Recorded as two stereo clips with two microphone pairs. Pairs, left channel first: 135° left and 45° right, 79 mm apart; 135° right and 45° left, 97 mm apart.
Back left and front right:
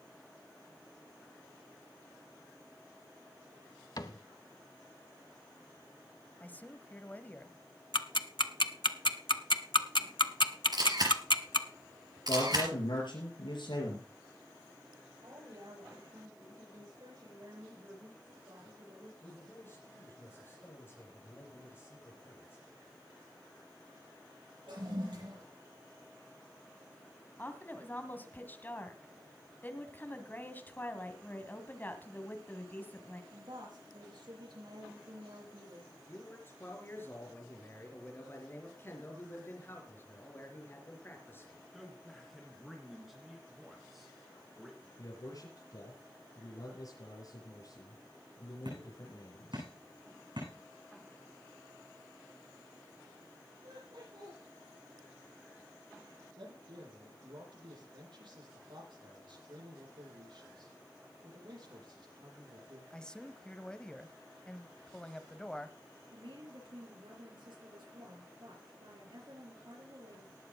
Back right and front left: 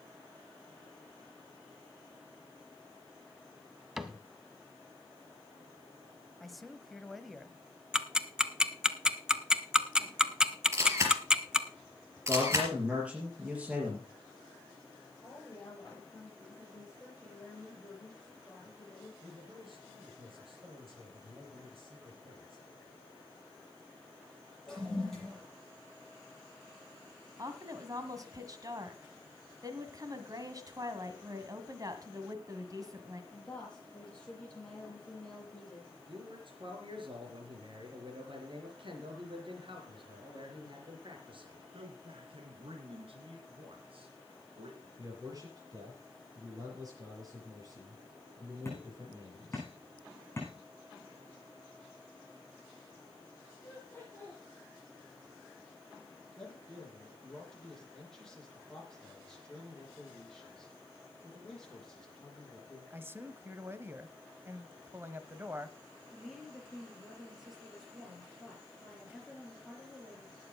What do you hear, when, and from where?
4.0 s a cupboard door: 130° left, 1.0 m
6.4 s a man speaking: 140° left, 0.9 m
7.9 s ticking: 130° left, 0.7 m
10.7 s a camera shutter: 15° right, 4 m
12.3 s a man speaking: 125° left, 5 m
15.2 s a woman speaking: 70° right, 7 m
19.2 s a man speaking: 70° left, 6 m
24.7 s a toilet flushing: 50° right, 8.5 m
27.4 s a woman speaking: 80° left, 2.0 m
33.3 s a woman speaking: 55° right, 7.5 m
36.1 s a man speaking: 75° left, 4.5 m
41.7 s a man speaking: 45° left, 3 m
45.0 s a man speaking: 95° left, 6.5 m
48.6 s hammering: 65° right, 9.5 m
53.6 s laughter: 70° right, 9 m
56.4 s a man speaking: 50° right, 8 m
62.9 s a man speaking: 70° left, 1.0 m
66.1 s a woman speaking: 40° right, 5 m